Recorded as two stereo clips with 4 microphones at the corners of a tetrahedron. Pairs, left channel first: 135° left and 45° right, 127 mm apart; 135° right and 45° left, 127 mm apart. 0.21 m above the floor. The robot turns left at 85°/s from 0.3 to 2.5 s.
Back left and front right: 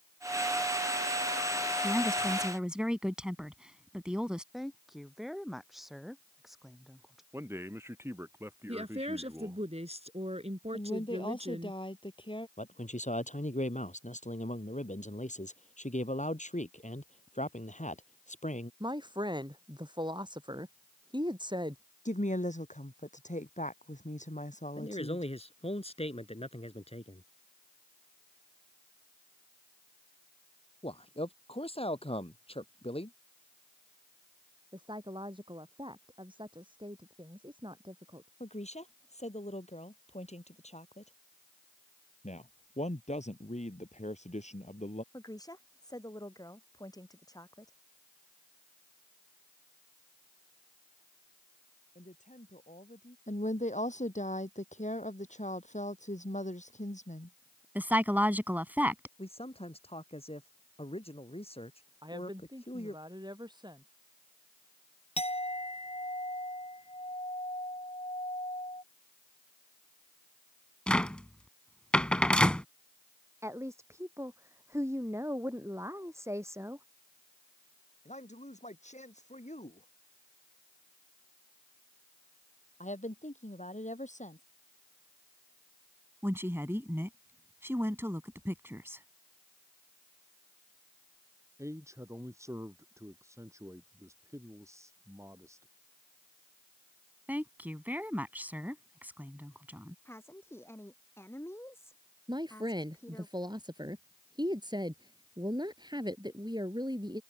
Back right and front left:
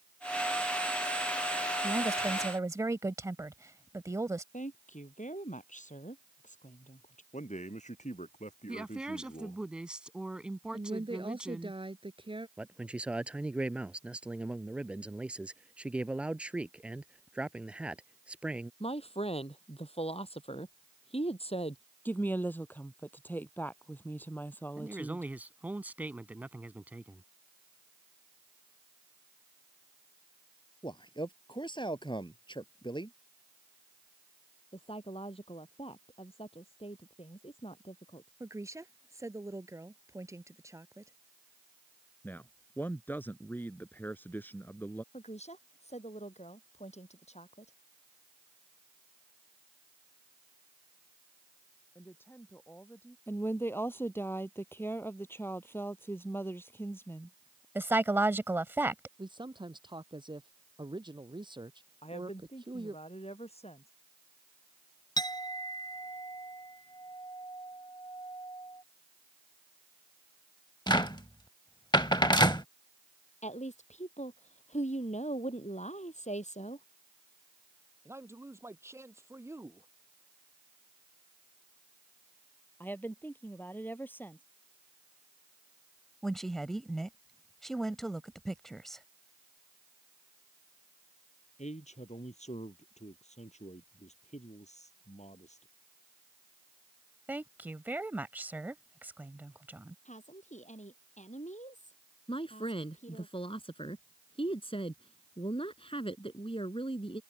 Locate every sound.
1.8 s a woman speaking: 85° left; by 4.4 s 30° left
4.5 s a woman speaking: 135° right
7.3 s a man speaking: 115° right
8.7 s a woman speaking: 35° right
10.7 s a woman speaking: 90° left
12.6 s a man speaking: 125° left
18.8 s a man speaking: 100° right
22.1 s a woman speaking: 150° left
24.8 s a man speaking: 120° left
30.8 s a man speaking: 175° left
34.7 s a woman speaking: 95° right
38.4 s a woman speaking: 110° left
42.2 s a man speaking: 150° left
45.1 s a woman speaking: 165° right
52.0 s a woman speaking: 150° left
53.3 s a woman speaking: 150° left
57.8 s a woman speaking: 5° left
59.2 s a man speaking: 95° left
62.0 s a woman speaking: 100° right
65.2 s a clink: 170° left
70.9 s a cupboard door: 150° right
73.4 s a woman speaking: 115° right
78.0 s a man speaking: 115° left
82.8 s a woman speaking: 150° left
86.2 s a woman speaking: 55° right
91.6 s a man speaking: 110° right
97.3 s a woman speaking: straight ahead
100.0 s a woman speaking: 155° right
102.3 s a man speaking: 95° right